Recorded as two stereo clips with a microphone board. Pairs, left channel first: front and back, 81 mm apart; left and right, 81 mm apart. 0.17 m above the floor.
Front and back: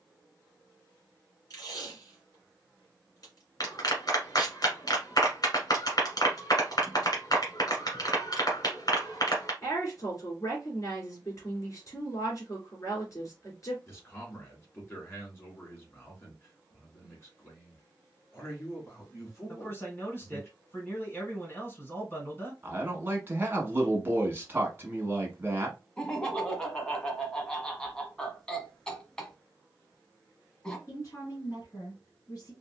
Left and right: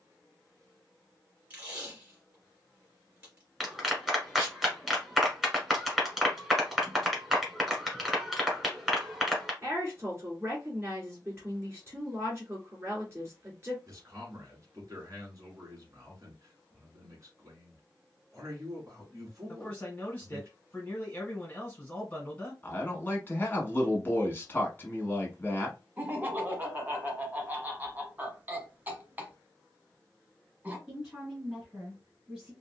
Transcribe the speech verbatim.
Aristotle recognizes between these two logical correlatives a difference. His comrades put their hands over his mouth, and one of them exclaimed, "What are you about, you fool?" Of course, I noticed it, for nearly everyone else was all bundled up. I don't like to have little boys talk to me like that. King Charming met her, received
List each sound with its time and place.
1.5 s tape being pulled: 30° right, 2.5 m
3.6 s a clap: 5° right, 1.6 m
9.6 s a woman speaking: 40° right, 2.5 m
13.9 s a man speaking: 55° right, 2.5 m
19.5 s a man speaking: 35° left, 1.5 m
22.6 s a man speaking: 135° left, 1.3 m
26.0 s laughter: 70° right, 1.0 m
30.9 s a woman speaking: 15° right, 2 m